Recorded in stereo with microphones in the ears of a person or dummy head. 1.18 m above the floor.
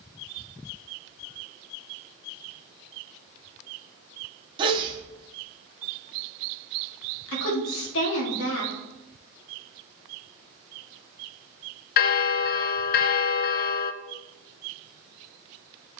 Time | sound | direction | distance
4.6 | a sneeze | 25° right (ahead or behind) | 1.8 m
7.3 | a woman speaking | 75° left (ahead or behind) | 2.5 m
12.0 | a bell | 50° left (ahead or behind) | 0.6 m